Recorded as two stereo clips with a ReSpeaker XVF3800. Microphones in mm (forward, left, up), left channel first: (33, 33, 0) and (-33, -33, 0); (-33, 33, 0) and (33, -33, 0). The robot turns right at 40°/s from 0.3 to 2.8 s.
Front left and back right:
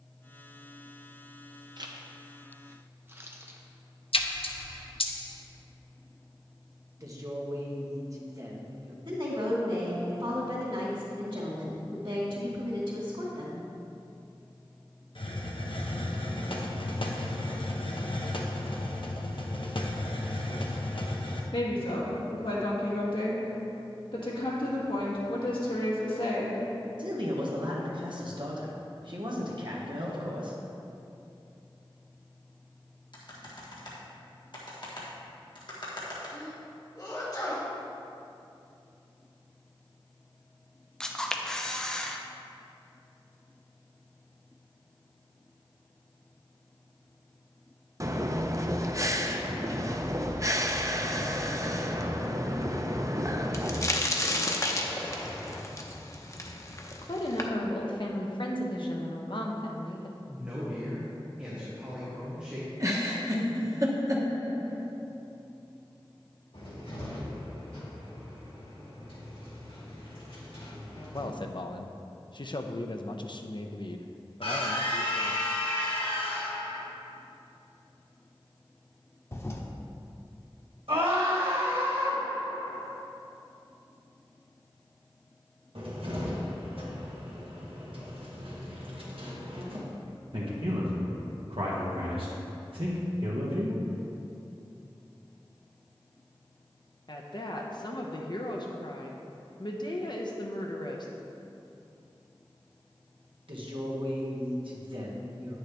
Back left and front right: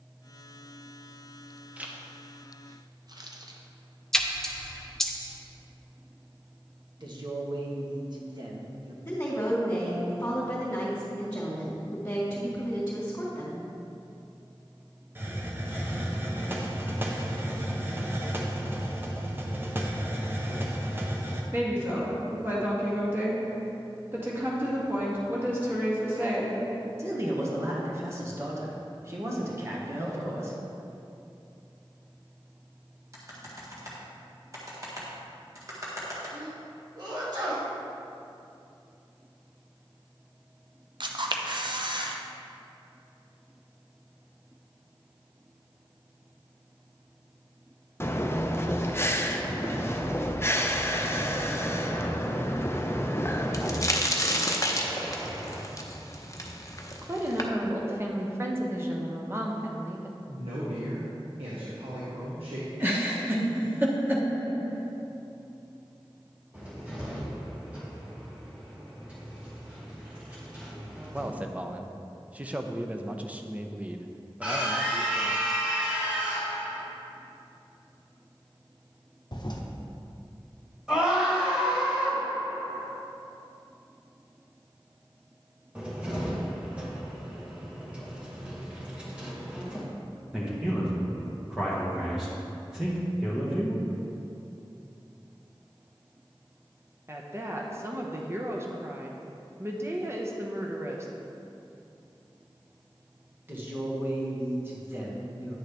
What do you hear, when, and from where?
1.8 s a zipper: 115° right, 0.7 m; by 3.6 s 75° right, 0.7 m
4.1 s a splash: 50° left, 0.7 m
7.0 s a man speaking: 80° right, 1.3 m
9.1 s a woman speaking: 160° right, 1.9 m
15.2 s a hiss: 20° left, 0.8 m
21.5 s a woman speaking: 20° left, 1.8 m
27.0 s a man speaking: 105° right, 1.5 m
33.1 s typing on a keyboard: 10° left, 1.6 m
36.3 s a sneeze: 5° right, 2 m
41.0 s a camera shutter: 35° right, 0.6 m
48.0 s breathing: 170° right, 0.5 m
53.5 s a crack: 90° left, 0.7 m
57.0 s a woman speaking: 20° left, 1.0 m
60.3 s a man speaking: 60° right, 1.4 m
62.8 s a giggle: 100° right, 1.1 m
66.5 s a cupboard door: 30° left, 2.5 m
71.1 s a man speaking: 25° left, 0.5 m
74.4 s a scream: 30° left, 1.5 m
79.3 s a toilet flushing: 100° left, 0.8 m
80.9 s a scream: 125° right, 2.5 m
85.8 s a cupboard door: 125° right, 1.5 m
90.3 s a man speaking: 125° right, 1.1 m
97.1 s a woman speaking: 15° left, 0.8 m
103.5 s a man speaking: 110° right, 1.5 m